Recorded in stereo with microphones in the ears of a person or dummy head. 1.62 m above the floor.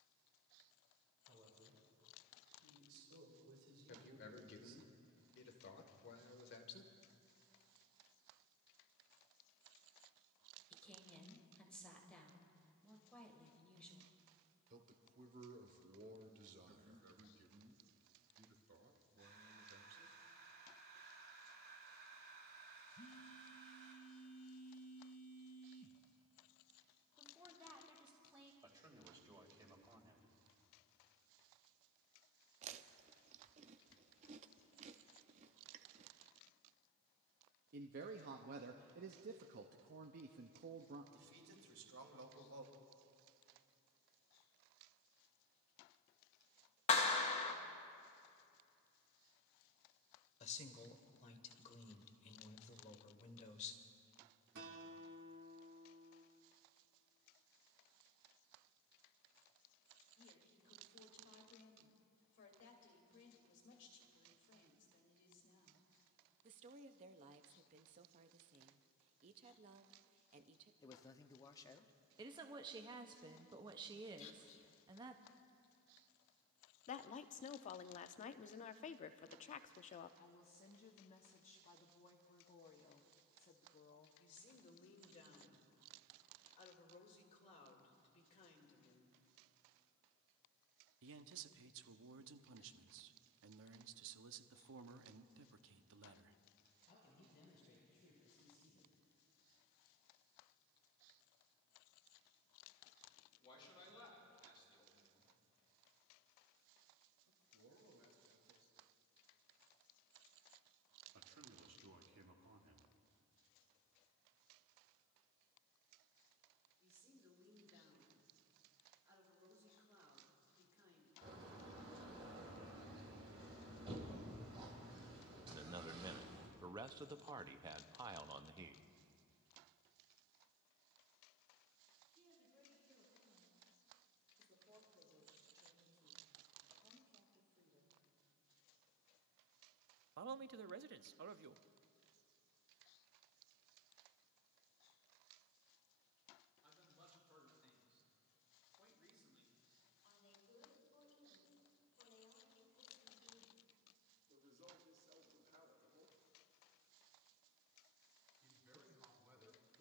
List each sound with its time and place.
1.3 s a man speaking: 80° right, 5 m; by 4.9 s 65° right (ahead or behind), 0.8 m
3.9 s a man speaking: 65° left (ahead or behind), 1.4 m
10.7 s a woman speaking: 10° left (ahead or behind), 1.8 m
14.7 s a man speaking: 40° right (ahead or behind), 1.2 m
16.7 s a man speaking: 80° right, 1.8 m
19.2 s breathing: 55° right (ahead or behind), 5 m
22.9 s a phone buzzing: 30° left (ahead or behind), 0.8 m
27.2 s a woman speaking: 10° right (ahead or behind), 1.8 m
28.6 s a man speaking: 20° right (ahead or behind), 2 m
32.6 s chewing: 35° right (ahead or behind), 0.6 m
37.7 s a man speaking: 50° right (ahead or behind), 0.6 m
41.1 s a man speaking: 80° right, 2.5 m
46.9 s a clap: 30° left (ahead or behind), 1.0 m
50.4 s a man speaking: 40° left (ahead or behind), 1.3 m
54.5 s a guitar: 50° right (ahead or behind), 1.8 m
60.2 s a woman speaking: 65° left (ahead or behind), 2.5 m
66.4 s a woman speaking: 35° right (ahead or behind), 0.6 m
70.8 s a man speaking: 25° left (ahead or behind), 0.7 m
72.2 s a woman speaking: 20° right (ahead or behind), 0.7 m
74.2 s whispering: 75° left (ahead or behind), 1.3 m
76.9 s a woman speaking: 40° left (ahead or behind), 0.5 m
80.2 s a woman speaking: 35° left (ahead or behind), 0.9 m
84.2 s a woman speaking: 40° left (ahead or behind), 2.5 m
91.0 s a man speaking: 70° right (ahead or behind), 0.8 m
96.8 s a man speaking: 55° left (ahead or behind), 5 m
103.4 s a man speaking: 30° left (ahead or behind), 5.5 m
107.3 s a man speaking: 75° right (ahead or behind), 3 m
111.1 s a man speaking: 65° right (ahead or behind), 1.2 m
116.8 s a woman speaking: 10° right (ahead or behind), 6.5 m
121.2 s a door slam: 30° right (ahead or behind), 5.5 m
125.5 s a man speaking: 20° right (ahead or behind), 0.6 m
132.1 s a woman speaking: 15° left (ahead or behind), 4.5 m
134.4 s a woman speaking: 15° right (ahead or behind), 6 m
140.2 s a man speaking: 60° right (ahead or behind), 0.5 m
146.6 s a man speaking: 5° right (ahead or behind), 6.5 m
150.0 s a woman speaking: 45° left (ahead or behind), 5 m
154.3 s a woman speaking: 45° right (ahead or behind), 5 m
158.4 s a man speaking: 15° right (ahead or behind), 3 m